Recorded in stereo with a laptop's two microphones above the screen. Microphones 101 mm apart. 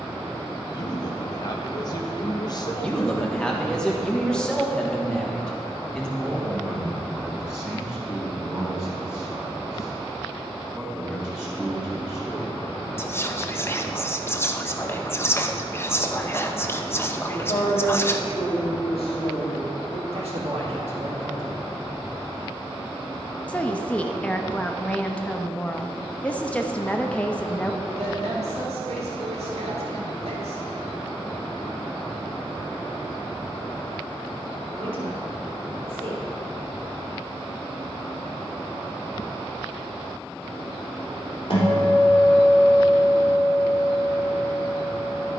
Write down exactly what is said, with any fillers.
You look unhappy, as if you yourself had been married. It's wrong. It seems to ignore us in silence. What I went to school to restore balance. Touch the boy, So you see, Eric Blount rammed home the moral. This is just another case of no. That, that's, that's basically the stats kind of fixed. See.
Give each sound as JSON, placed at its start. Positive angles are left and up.
{"t": 0.7, "sound": "a man speaking", "side_deg": 40, "distance_m": 1.1}
{"t": 2.8, "sound": "a man speaking", "side_deg": 10, "distance_m": 1.1}
{"t": 6.2, "sound": "a man speaking", "side_deg": -5, "distance_m": 1.6}
{"t": 13.0, "sound": "whispering", "side_deg": 25, "distance_m": 0.6}
{"t": 17.2, "sound": "a woman speaking", "side_deg": 65, "distance_m": 2.5}
{"t": 20.1, "sound": "a man speaking", "side_deg": -70, "distance_m": 1.8}
{"t": 23.5, "sound": "a woman speaking", "side_deg": 10, "distance_m": 0.7}
{"t": 27.9, "sound": "a woman speaking", "side_deg": -80, "distance_m": 2.5}
{"t": 34.8, "sound": "a woman speaking", "side_deg": -60, "distance_m": 1.8}
{"t": 41.5, "sound": "a guitar", "side_deg": 55, "distance_m": 3.5}